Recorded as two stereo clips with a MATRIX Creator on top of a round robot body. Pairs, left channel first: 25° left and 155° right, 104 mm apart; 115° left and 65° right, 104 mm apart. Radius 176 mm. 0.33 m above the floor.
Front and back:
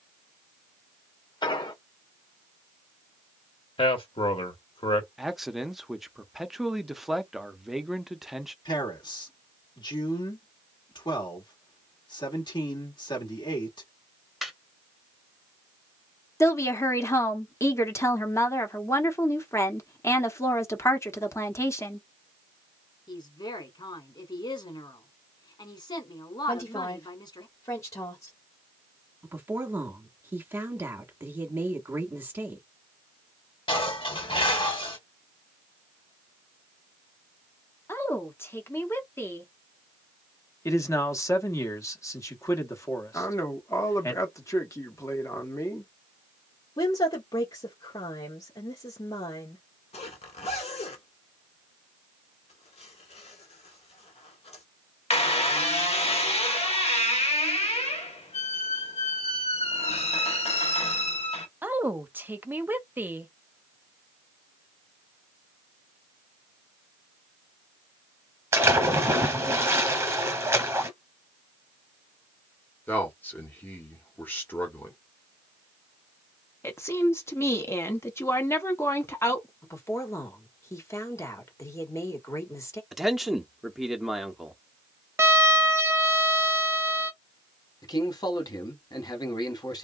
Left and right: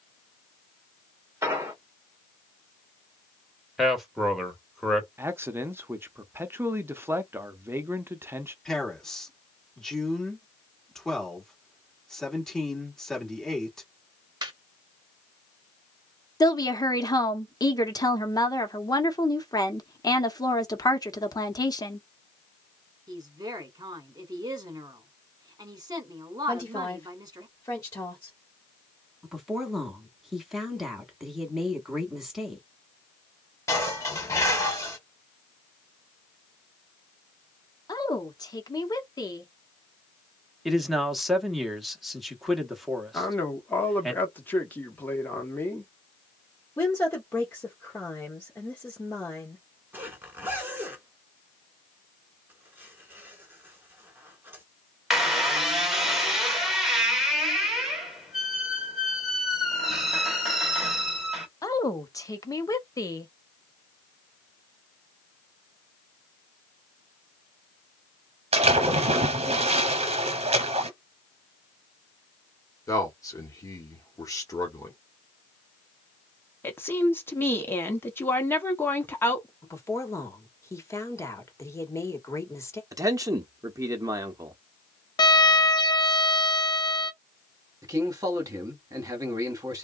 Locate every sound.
1.4 s an explosion: 5° right, 1.8 m
3.8 s a man speaking: 20° left, 1.8 m
5.2 s a man speaking: 75° right, 0.8 m
8.7 s a man speaking: 30° left, 1.8 m
14.4 s laughter: 70° right, 1.2 m
16.4 s a woman speaking: 75° left, 1.1 m
23.1 s a woman speaking: 15° right, 1.7 m
26.5 s a woman speaking: 60° left, 1.7 m
29.2 s a woman speaking: 150° right, 1.4 m
33.7 s dishes clattering: 50° left, 1.8 m
37.9 s a woman speaking: 80° left, 1.1 m
40.6 s a man speaking: 20° left, 1.4 m
43.1 s a man speaking: 50° left, 1.5 m
46.8 s a woman speaking: 55° left, 1.6 m
49.9 s a zipper: 5° left, 1.4 m
55.1 s a squeak: 20° left, 1.5 m
61.6 s a woman speaking: 145° left, 1.0 m
68.5 s a splash: 90° right, 0.8 m
72.9 s a man speaking: 80° left, 1.5 m
76.6 s a woman speaking: 60° left, 1.2 m
79.6 s a woman speaking: 65° left, 1.6 m
82.9 s a man speaking: 70° right, 0.9 m
85.2 s a violin: 145° left, 0.8 m
87.8 s a man speaking: 20° right, 1.6 m